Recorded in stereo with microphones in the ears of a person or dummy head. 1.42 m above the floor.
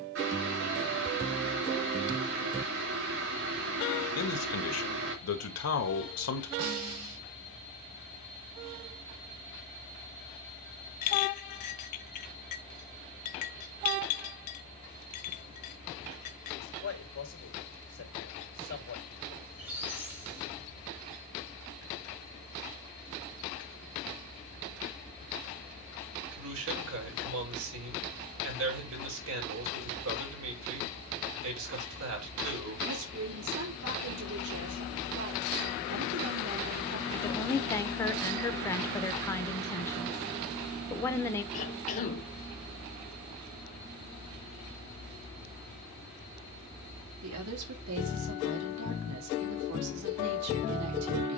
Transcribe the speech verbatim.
In this condition, the tutao sometimes quite impossible, said Mary, somewhat piqued. Grushenka had come on the scene, and there had been the scandals with his brother Dmitri. They discussed that, too. Mystery in some contradictions of the father. He could only thank her and her friend for their kind intentions. But what in the name... The others were phases of light and darkness in the forces of nature and activity.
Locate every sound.
0.1 s boiling: 60° right (ahead or behind), 3 m
4.2 s a man speaking: 85° left, 2 m
6.6 s a snare drum: 80° right, 3.5 m
11.0 s a clink: 45° left (ahead or behind), 0.6 m
16.5 s a man speaking: 85° left, 3 m
19.5 s a squeak: 15° right (ahead or behind), 1.2 m
26.4 s a man speaking: 80° right, 4.5 m
32.9 s a woman speaking: 65° right (ahead or behind), 3.5 m
37.1 s a woman speaking: 15° left (ahead or behind), 0.9 m
41.5 s a cough: 45° left (ahead or behind), 1.3 m
47.2 s a woman speaking: 80° right, 2.5 m